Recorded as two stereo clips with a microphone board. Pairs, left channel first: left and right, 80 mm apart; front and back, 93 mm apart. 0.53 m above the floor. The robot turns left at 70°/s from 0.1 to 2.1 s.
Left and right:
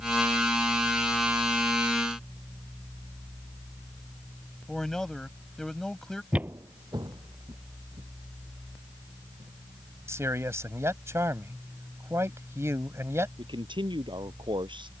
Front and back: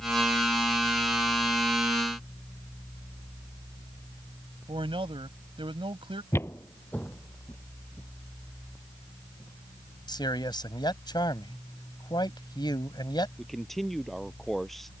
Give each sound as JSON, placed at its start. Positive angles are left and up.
{"t": 4.7, "sound": "a man speaking", "azimuth_deg": 175}
{"t": 6.3, "sound": "footsteps", "azimuth_deg": -25}
{"t": 10.1, "sound": "a man speaking", "azimuth_deg": -35}
{"t": 13.4, "sound": "a man speaking", "azimuth_deg": -90}